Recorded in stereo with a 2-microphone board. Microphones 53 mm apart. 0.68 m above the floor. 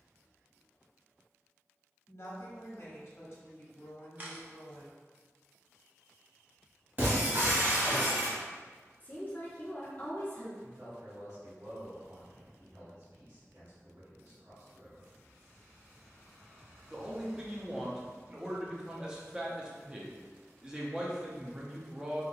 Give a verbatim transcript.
Nothing remains but to leave ruin with ruin. Seems like you are always hungry. He felt there was a woe upon him. He held his peace against the wickedness across the road. The only thing you want, in order to become as fat as a pig, is a wife that can bring you broad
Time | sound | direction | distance
2.1 | a woman speaking | 60° left (ahead or behind) | 1.0 m
4.2 | a camera shutter | 30° right (ahead or behind) | 0.6 m
7.0 | breaking glass | 40° right (ahead or behind) | 1.2 m
9.0 | a woman speaking | 35° left (ahead or behind) | 0.8 m
10.6 | a man speaking | 55° right (ahead or behind) | 2.0 m
16.9 | a man speaking | 15° right (ahead or behind) | 0.6 m